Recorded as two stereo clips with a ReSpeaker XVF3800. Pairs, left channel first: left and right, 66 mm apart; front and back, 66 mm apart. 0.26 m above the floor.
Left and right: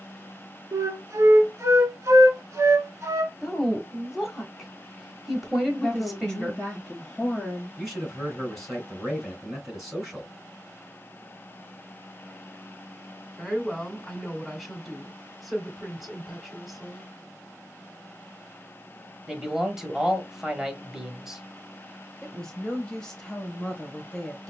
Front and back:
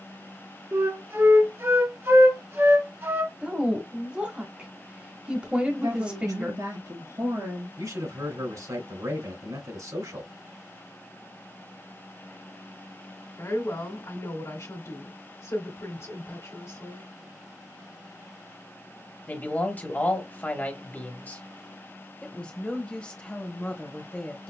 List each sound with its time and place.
0.7 s a flute: 125° right, 0.9 m
3.4 s a woman speaking: 175° right, 0.9 m
5.7 s a woman speaking: 175° left, 3.5 m
7.8 s a man speaking: straight behind, 2 m
13.4 s a woman speaking: straight ahead, 1.5 m
19.3 s a man speaking: 15° right, 1.0 m
22.2 s a woman speaking: 35° left, 1.1 m